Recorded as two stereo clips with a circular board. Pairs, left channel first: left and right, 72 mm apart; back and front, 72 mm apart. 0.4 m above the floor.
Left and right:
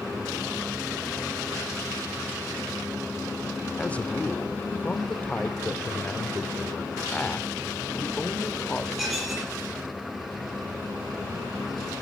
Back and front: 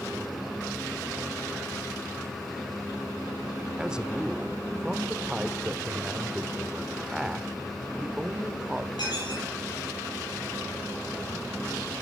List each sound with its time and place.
3.8 s a man speaking: 60° left, 1.0 m
9.0 s dishes clattering: straight behind, 6.5 m